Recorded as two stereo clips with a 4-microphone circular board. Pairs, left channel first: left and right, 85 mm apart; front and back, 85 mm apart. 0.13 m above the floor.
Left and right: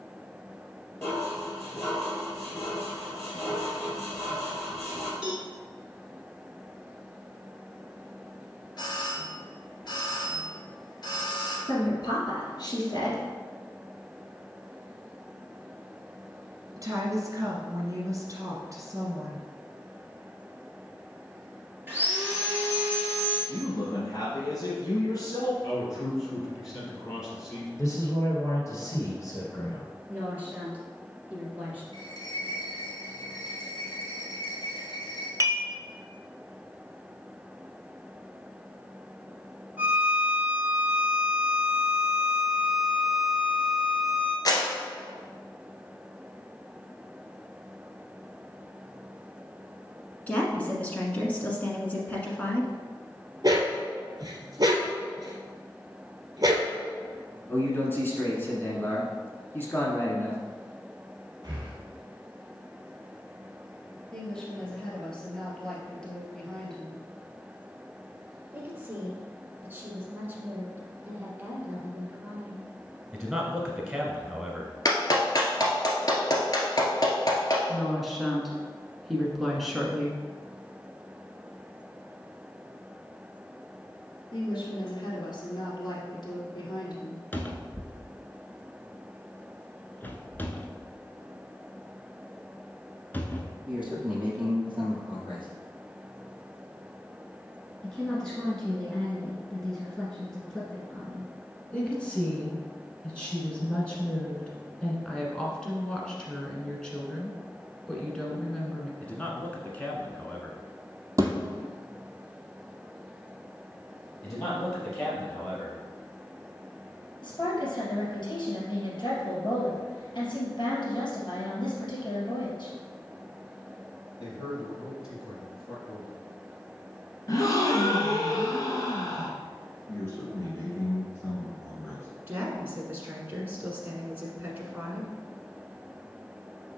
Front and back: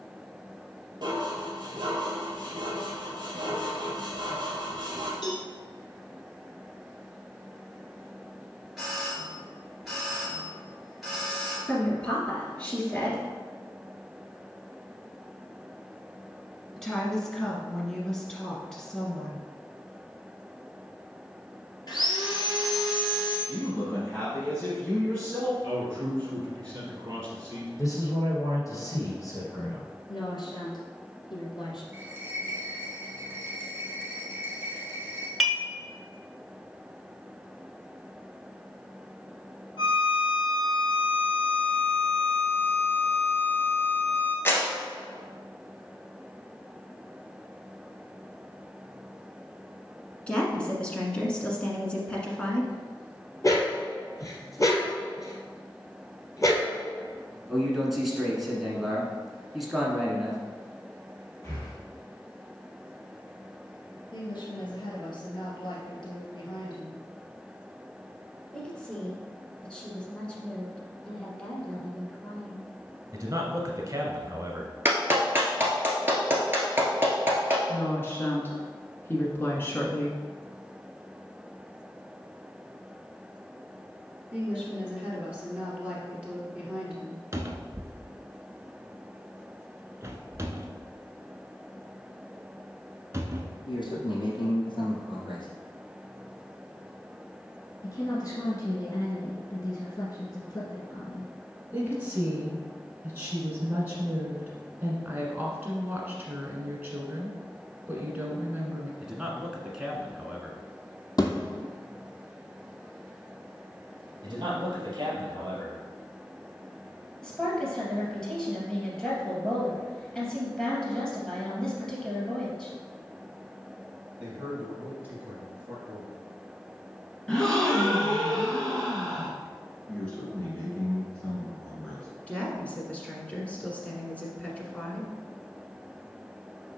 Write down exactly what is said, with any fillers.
From your papa, she said. The time has come when you must talk to someone. You look unhappy, as if you yourself... Our troops were to be sent across the sea. This is what I wanted to see, said Graham. No, I shan't, he replyed. Again, said the stranger, still standing as if petrified. Oh, you don't see straight, said Danglars. He's gone right enough. The Englishman is ahead of us, and that light will deliver behind him. They could see that she was much moved and had evidently been crying. They did not look at the cabinet, however. No, I shan't, he replied shortly. The Englishman is ahead of us, and that light will deliver behind him. We are certainly making some progress. I cannot describe to you the agony that these reflections inflicted upon him. They could see that she was much moved, and I have often watched her and your children, but you don't remember me. They did not look at the cabinet, however. They did not look at the cabinet, however. Spartacus had the reputation of being a dreadful roller, and seemed bound to justify it on this particular voyage. They heard the rope tinkling in the front door. You're certainly making some progress. Again, said the stranger, still standing as if petrified.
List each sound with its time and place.
1.0 s dishes clattering: 145° left, 2 m
5.2 s a cowbell: 15° right, 2.5 m
8.8 s a doorbell: 90° left, 2.5 m
11.7 s a woman speaking: 75° left, 1.9 m
16.8 s a woman speaking: 75° right, 1.6 m
21.9 s sawing: 25° right, 2.0 m
23.5 s a man speaking: 75° left, 1.4 m
25.6 s a man speaking: 130° left, 2.5 m
27.8 s a man speaking: 40° left, 2 m
30.1 s a woman speaking: 20° right, 2 m
31.9 s a bell: 120° left, 1.5 m
35.4 s dishes clattering: 95° right, 0.9 m
39.8 s a violin: 20° right, 1.1 m
44.5 s a clap: 60° left, 2 m
50.3 s a woman speaking: 55° left, 1.2 m
53.4 s a dog barking: 50° right, 1.3 m
57.5 s a man speaking: 95° left, 1.6 m
61.4 s breathing: 50° right, 2.5 m
64.1 s a woman speaking: 10° left, 2.5 m
68.5 s a woman speaking: 65° right, 1.4 m
73.1 s a man speaking: 175° right, 1.2 m
74.8 s a clap: 120° left, 1.5 m
77.7 s a woman speaking: straight ahead, 1.1 m
84.3 s a woman speaking: 105° left, 3 m
87.3 s a cupboard door: 140° left, 0.6 m
93.7 s a man speaking: 20° right, 2.5 m
97.8 s a woman speaking: 10° left, 1.7 m
101.7 s a woman speaking: 150° left, 1.8 m
105.0 s a woman speaking: 155° left, 1.4 m
109.0 s a man speaking: 120° left, 1.1 m
111.2 s a thud: 40° right, 1.2 m
114.2 s a man speaking: 140° left, 3 m
117.2 s a woman speaking: 85° left, 2.5 m
124.2 s a man speaking: 115° left, 2.5 m
127.3 s a gasp: 75° left, 1.4 m
129.9 s a man speaking: 65° left, 1.7 m
132.3 s a woman speaking: 55° right, 1.4 m